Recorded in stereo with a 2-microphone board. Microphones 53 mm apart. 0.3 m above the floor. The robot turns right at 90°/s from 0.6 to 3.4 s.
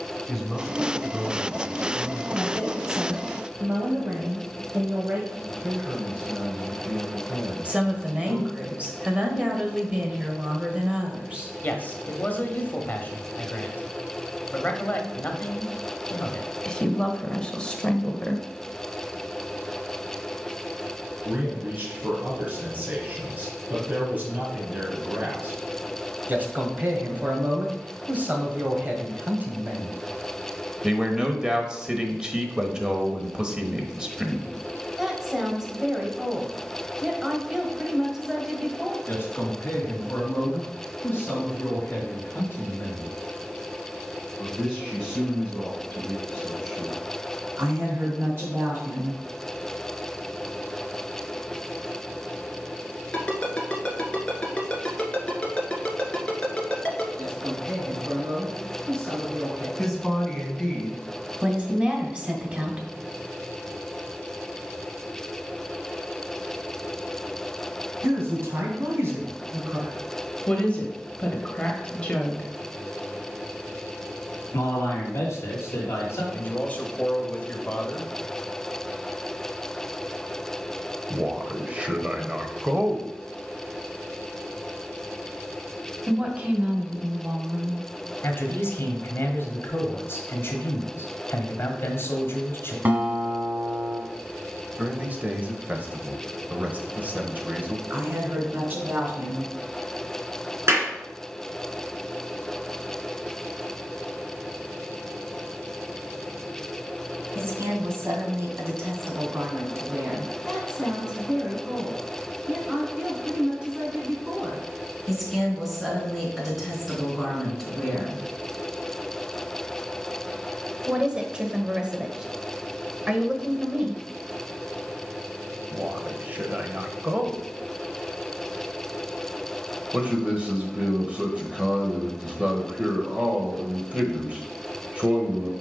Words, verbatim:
Is most comfortable in Habit, sun, mow in the rain, annual rate. Paperman's done with the other thing. Some of the main crews have undoubtedly been here longer than others. Yes, it was a youthful passion, I grant. But recollect, nothing came of it. If you love her, I shall strangle her. Ring reached for other sensations, but there was nothing there to grasp. Just compare him for a moment with some of your heavy hunting men. They were no doubt sitting cheek by jowl when Pussy made the spring. That sounds very old, yet I feel pretty much as I did before. Just compare him for a moment with some of your heavy hunting men. For this she soon resolved to make herself sure. I had heard much about him. His body, indeed. What is the matter? Said the Count. Here is the tide rising, he cried. What is it but a cracked jug? Small iron bedstead stood by its side. And you also quarreled with your father? Why should I not go? And what came out of it in the long run? After these came commanders of the cohorts and tribunes, having about them soldiers, children. During these days of festival, the rest of the centuries will... I had heard much about him. His skin was suddenly a detestable garment to wear. That sounds very old, yet I feel pretty much as I did before. His skin was suddenly a detestable garment to wear. What is it, Trifon Borisovich? Are you looking for me? Why should I not go? Much of this has been of such a kind that it does not appear at all in figures, showing them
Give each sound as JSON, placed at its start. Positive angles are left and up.
{"t": 0.3, "sound": "a man speaking", "azimuth_deg": 175, "distance_m": 1.3}
{"t": 2.3, "sound": "a woman speaking", "azimuth_deg": 135, "distance_m": 1.2}
{"t": 5.4, "sound": "a man speaking", "side_deg": -35, "distance_m": 1.7}
{"t": 7.7, "sound": "a woman speaking", "side_deg": -25, "distance_m": 1.5}
{"t": 11.6, "sound": "a man speaking", "side_deg": 35, "distance_m": 1.2}
{"t": 16.6, "sound": "a woman speaking", "side_deg": 15, "distance_m": 0.9}
{"t": 21.2, "sound": "a man speaking", "side_deg": -40, "distance_m": 3.0}
{"t": 26.3, "sound": "a man speaking", "side_deg": -35, "distance_m": 1.6}
{"t": 30.8, "sound": "a man speaking", "side_deg": -15, "distance_m": 1.0}
{"t": 35.0, "sound": "a woman speaking", "side_deg": -10, "distance_m": 1.7}
{"t": 39.1, "sound": "a man speaking", "side_deg": 25, "distance_m": 2.5}
{"t": 44.4, "sound": "a man speaking", "side_deg": -10, "distance_m": 3.0}
{"t": 47.6, "sound": "a woman speaking", "side_deg": -50, "distance_m": 3.0}
{"t": 53.1, "sound": "a ringtone", "side_deg": 20, "distance_m": 1.9}
{"t": 57.2, "sound": "a man speaking", "side_deg": -60, "distance_m": 4.0}
{"t": 59.8, "sound": "a woman speaking", "side_deg": 5, "distance_m": 2.5}
{"t": 61.4, "sound": "a woman speaking", "side_deg": -25, "distance_m": 1.9}
{"t": 68.0, "sound": "a man speaking", "side_deg": -50, "distance_m": 2.0}
{"t": 70.5, "sound": "a woman speaking", "side_deg": 20, "distance_m": 1.5}
{"t": 74.5, "sound": "a man speaking", "side_deg": 45, "distance_m": 2.0}
{"t": 76.3, "sound": "a man speaking", "side_deg": 30, "distance_m": 1.1}
{"t": 81.1, "sound": "a man speaking", "side_deg": -25, "distance_m": 0.9}
{"t": 86.1, "sound": "a woman speaking", "side_deg": -30, "distance_m": 1.6}
{"t": 88.2, "sound": "a man speaking", "side_deg": 45, "distance_m": 1.5}
{"t": 92.8, "sound": "a guitar", "side_deg": -35, "distance_m": 1.8}
{"t": 94.8, "sound": "a man speaking", "side_deg": -30, "distance_m": 1.0}
{"t": 97.9, "sound": "a woman speaking", "side_deg": -45, "distance_m": 3.0}
{"t": 100.7, "sound": "a clap", "side_deg": -55, "distance_m": 2.5}
{"t": 107.3, "sound": "a woman speaking", "side_deg": -55, "distance_m": 2.0}
{"t": 110.5, "sound": "a woman speaking", "side_deg": -15, "distance_m": 3.0}
{"t": 115.1, "sound": "a woman speaking", "side_deg": 0, "distance_m": 4.0}
{"t": 120.9, "sound": "a woman speaking", "side_deg": -20, "distance_m": 0.9}
{"t": 125.7, "sound": "a man speaking", "side_deg": -30, "distance_m": 1.0}
{"t": 129.9, "sound": "a man speaking", "side_deg": -25, "distance_m": 1.5}